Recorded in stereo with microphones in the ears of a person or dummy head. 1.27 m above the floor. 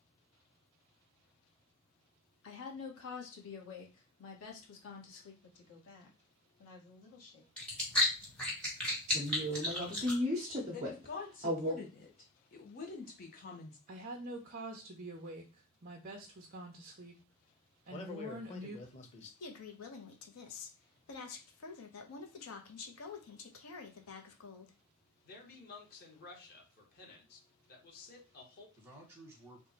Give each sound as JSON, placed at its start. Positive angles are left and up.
{"t": 2.4, "sound": "a woman speaking", "side_deg": 70, "distance_m": 1.6}
{"t": 5.4, "sound": "a woman speaking", "side_deg": 80, "distance_m": 1.6}
{"t": 7.6, "sound": "chewing", "side_deg": 5, "distance_m": 1.2}
{"t": 9.1, "sound": "a woman speaking", "side_deg": -35, "distance_m": 0.9}
{"t": 10.7, "sound": "a woman speaking", "side_deg": 45, "distance_m": 1.0}
{"t": 13.9, "sound": "a woman speaking", "side_deg": -45, "distance_m": 0.7}
{"t": 17.9, "sound": "a man speaking", "side_deg": 35, "distance_m": 1.1}
{"t": 19.4, "sound": "a woman speaking", "side_deg": 80, "distance_m": 1.1}
{"t": 25.2, "sound": "a man speaking", "side_deg": 55, "distance_m": 1.6}
{"t": 28.8, "sound": "a man speaking", "side_deg": -15, "distance_m": 1.3}